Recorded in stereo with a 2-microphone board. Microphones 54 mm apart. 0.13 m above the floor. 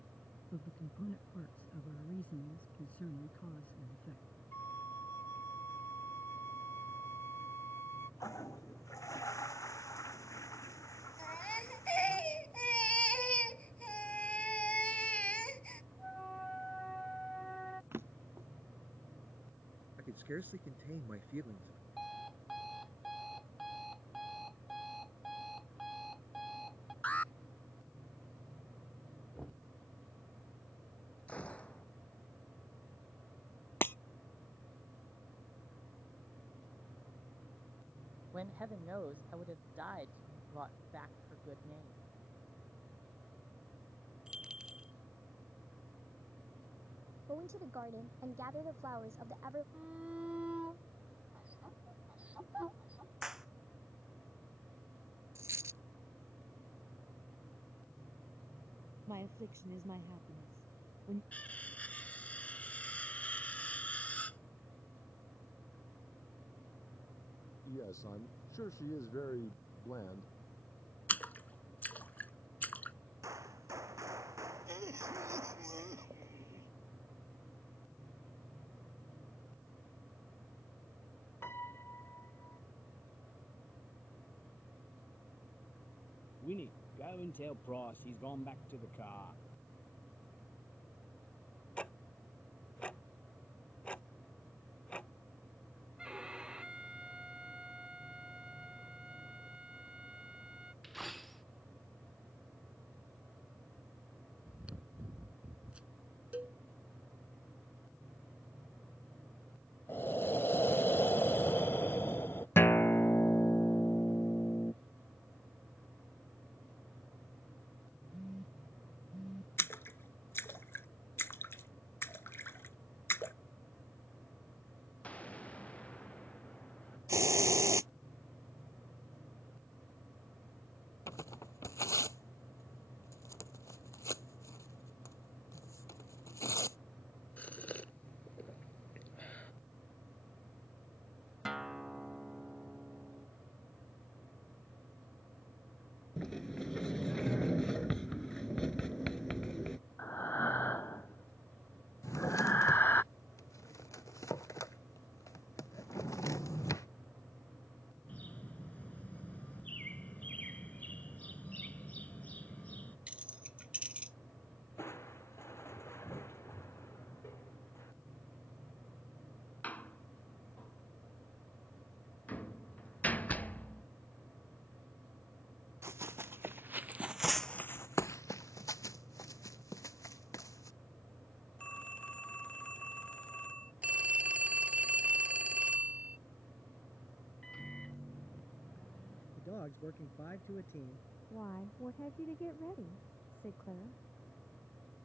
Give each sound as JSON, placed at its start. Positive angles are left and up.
{"t": 0.5, "sound": "a man speaking", "side_deg": 30}
{"t": 4.5, "sound": "a flute", "side_deg": 50}
{"t": 8.2, "sound": "a toilet flushing", "side_deg": 80}
{"t": 11.2, "sound": "a baby crying", "side_deg": 20}
{"t": 16.0, "sound": "a flute", "side_deg": 5}
{"t": 17.9, "sound": "a drawer", "side_deg": -50}
{"t": 20.0, "sound": "a man speaking", "side_deg": -35}
{"t": 22.0, "sound": "an alarm clock", "side_deg": 0}
{"t": 27.0, "sound": "an alarm", "side_deg": 30}
{"t": 29.4, "sound": "knocking", "side_deg": 15}
{"t": 31.3, "sound": "a gunshot", "side_deg": 25}
{"t": 33.8, "sound": "breaking glass", "side_deg": 45}
{"t": 38.3, "sound": "a man speaking", "side_deg": -30}
{"t": 44.3, "sound": "a bell", "side_deg": -10}
{"t": 47.3, "sound": "a woman speaking", "side_deg": -55}
{"t": 49.7, "sound": "a shout", "side_deg": -25}
{"t": 53.2, "sound": "a clap", "side_deg": -10}
{"t": 55.4, "sound": "a dropped coin", "side_deg": -60}
{"t": 59.1, "sound": "a woman speaking", "side_deg": -60}
{"t": 61.3, "sound": "cutlery clinking", "side_deg": 30}
{"t": 67.7, "sound": "a man speaking", "side_deg": 70}
{"t": 71.1, "sound": "a splash", "side_deg": 35}
{"t": 73.2, "sound": "a gunshot", "side_deg": -75}
{"t": 74.7, "sound": "a cough", "side_deg": -65}
{"t": 81.4, "sound": "a piano", "side_deg": 45}
{"t": 86.4, "sound": "a man speaking", "side_deg": 35}
{"t": 91.8, "sound": "ticking", "side_deg": 20}
{"t": 96.0, "sound": "a violin", "side_deg": -20}
{"t": 100.8, "sound": "a dropped coin", "side_deg": 5}
{"t": 104.5, "sound": "chewing", "side_deg": -25}
{"t": 106.3, "sound": "a cowbell", "side_deg": -30}
{"t": 109.9, "sound": "breathing", "side_deg": 45}
{"t": 112.6, "sound": "a guitar", "side_deg": 50}
{"t": 118.1, "sound": "a phone buzzing", "side_deg": 0}
{"t": 119.6, "sound": "a splash", "side_deg": 50}
{"t": 125.0, "sound": "an explosion", "side_deg": 30}
{"t": 127.1, "sound": "a hiss", "side_deg": -70}
{"t": 131.1, "sound": "tearing paper", "side_deg": 75}
{"t": 137.4, "sound": "a gasp", "side_deg": 30}
{"t": 141.4, "sound": "a guitar", "side_deg": -5}
{"t": 146.2, "sound": "a sliding door", "side_deg": 10}
{"t": 150.0, "sound": "breathing", "side_deg": 45}
{"t": 152.0, "sound": "a drawer", "side_deg": 75}
{"t": 158.1, "sound": "a bird", "side_deg": 30}
{"t": 163.1, "sound": "keys jangling", "side_deg": -20}
{"t": 164.8, "sound": "crushing", "side_deg": 60}
{"t": 169.6, "sound": "a door slam", "side_deg": 30}
{"t": 175.8, "sound": "running footsteps", "side_deg": -55}
{"t": 181.6, "sound": "a phone ringing", "side_deg": 25}
{"t": 183.8, "sound": "a phone ringing", "side_deg": -30}
{"t": 187.4, "sound": "a microwave", "side_deg": 15}
{"t": 189.4, "sound": "a man speaking", "side_deg": 50}
{"t": 191.3, "sound": "a woman speaking", "side_deg": 35}